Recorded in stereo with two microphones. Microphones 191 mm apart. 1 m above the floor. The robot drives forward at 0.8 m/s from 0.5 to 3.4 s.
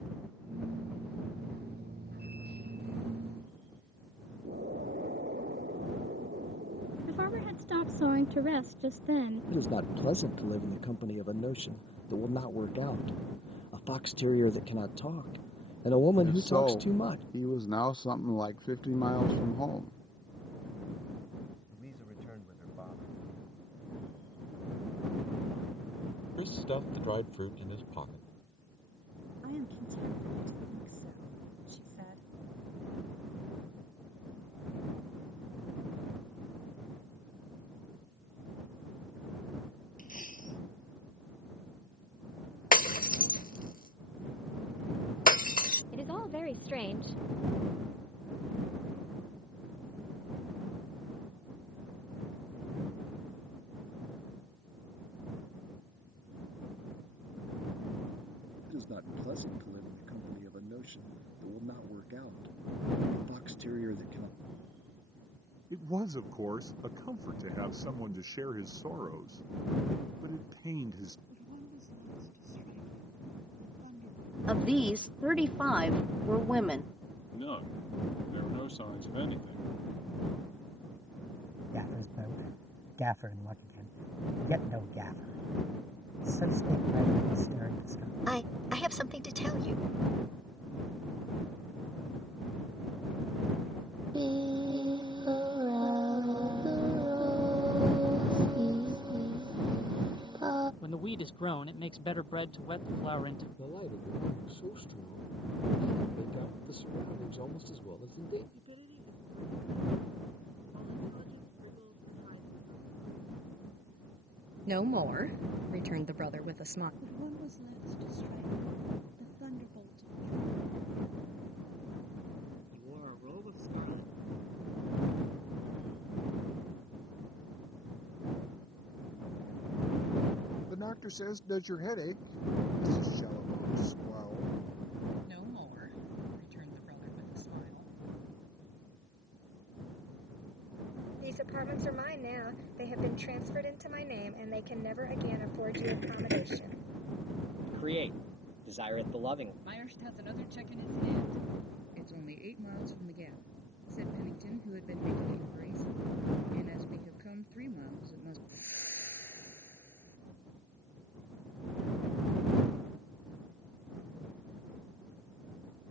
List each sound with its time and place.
4.5 s an explosion: 70° right (ahead or behind)
7.1 s a woman speaking: 75° right (ahead or behind)
9.5 s a man speaking: 30° left (ahead or behind)
16.2 s a man speaking: 20° left (ahead or behind)
21.7 s a man speaking: centre (ahead or behind)
26.4 s a man speaking: 30° left (ahead or behind)
29.4 s a woman speaking: 75° right (ahead or behind)
40.0 s a dropped coin: 45° left (ahead or behind)
42.7 s breaking glass: 45° left (ahead or behind)
45.9 s a woman speaking: 5° left (ahead or behind)
58.7 s a man speaking: 80° right
65.7 s a man speaking: 20° right (ahead or behind)
71.3 s a woman speaking: 40° right (ahead or behind)
74.5 s a woman speaking: 5° right (ahead or behind)
77.3 s a man speaking: 30° left (ahead or behind)
81.7 s a man speaking: 15° right (ahead or behind)
88.3 s a woman speaking: 5° right (ahead or behind)
94.1 s singing: 20° right (ahead or behind)
100.8 s a man speaking: 25° left (ahead or behind)
103.6 s a man speaking: 30° left (ahead or behind)
108.5 s a woman speaking: 30° right (ahead or behind)
114.7 s a woman speaking: 55° right (ahead or behind)
117.0 s a woman speaking: 55° right (ahead or behind)
122.7 s a man speaking: 40° right (ahead or behind)
130.7 s a man speaking: 20° left (ahead or behind)
135.3 s a woman speaking: 65° right (ahead or behind)
141.2 s a woman speaking: 65° right (ahead or behind)
145.7 s a rattle: 75° right (ahead or behind)
147.7 s a man speaking: 35° right (ahead or behind)
149.6 s a man speaking: 65° right (ahead or behind)
151.9 s a woman speaking: 55° right (ahead or behind)
158.5 s a whoosh: 10° left (ahead or behind)